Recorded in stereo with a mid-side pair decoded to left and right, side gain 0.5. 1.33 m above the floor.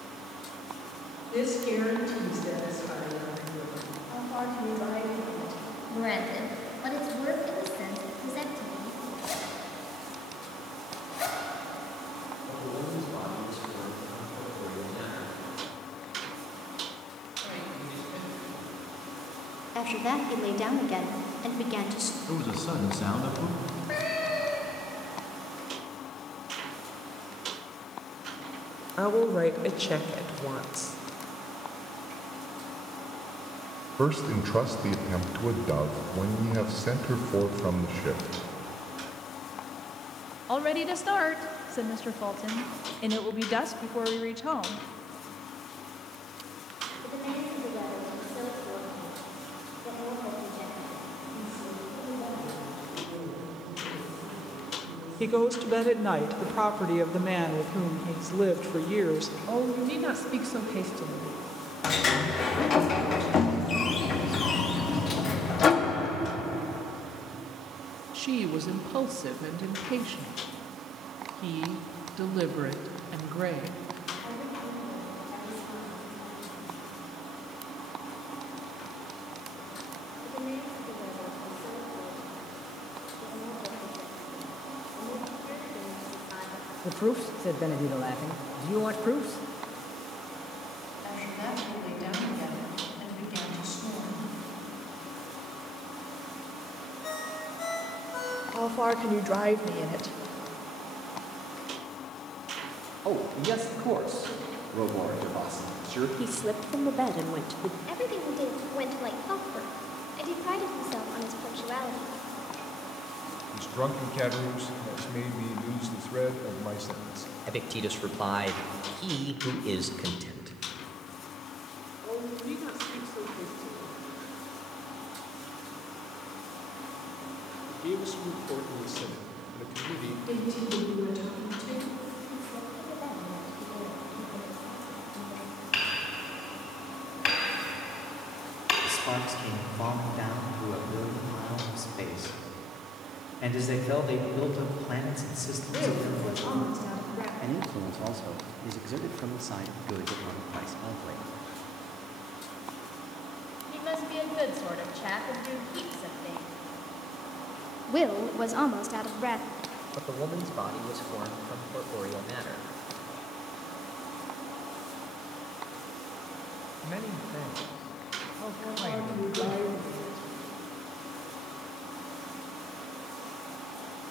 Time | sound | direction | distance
1.3 | a woman speaking | 65° left | 3.5 m
4.1 | a woman speaking | 60° left | 3 m
5.9 | a woman speaking | 45° left | 1.8 m
9.2 | a zipper | 65° left | 3 m
12.5 | a man speaking | 70° left | 4.5 m
17.4 | a man speaking | 70° left | 4.5 m
19.8 | a woman speaking | 45° left | 1.1 m
22.3 | a man speaking | 40° left | 1.7 m
23.6 | a cat meowing | 65° left | 3 m
29.0 | a woman speaking | 15° left | 0.9 m
34.0 | a man speaking | 20° right | 0.8 m
40.5 | a woman speaking | 25° left | 0.6 m
47.0 | a woman speaking | 55° left | 1.9 m
51.3 | a woman speaking | 65° left | 2.5 m
55.2 | a woman speaking | 5° right | 0.8 m
59.5 | a woman speaking | 35° right | 0.9 m
61.8 | a sliding door | 50° left | 0.9 m
68.1 | a woman speaking | 70° right | 0.5 m
74.2 | a woman speaking | 60° left | 3 m
80.2 | a woman speaking | 45° left | 1.5 m
86.8 | a man speaking | 20° left | 0.5 m
91.0 | a woman speaking | 60° left | 3 m
97.0 | a ringtone | 60° left | 3.5 m
98.5 | a woman speaking | 5° right | 0.8 m
103.0 | a man speaking | 65° right | 0.7 m
106.2 | a woman speaking | 10° right | 0.7 m
107.9 | a woman speaking | 35° left | 1.2 m
113.5 | a man speaking | 15° left | 0.9 m
117.5 | a man speaking | 15° right | 0.8 m
122.0 | a woman speaking | 50° left | 1.4 m
127.7 | a man speaking | 45° left | 1.2 m
130.3 | a woman speaking | 70° left | 2.5 m
132.3 | a woman speaking | 45° left | 1.8 m
135.7 | hammering | 60° left | 3.5 m
138.8 | a man speaking | 65° left | 1.6 m
145.7 | a woman speaking | 50° left | 1.6 m
147.4 | a man speaking | 60° right | 0.6 m
153.7 | a woman speaking | 40° left | 1.4 m
157.9 | a woman speaking | straight ahead | 0.6 m
160.0 | a man speaking | 15° right | 0.8 m
166.8 | a man speaking | 10° left | 0.9 m
168.6 | a woman speaking | 40° left | 1.0 m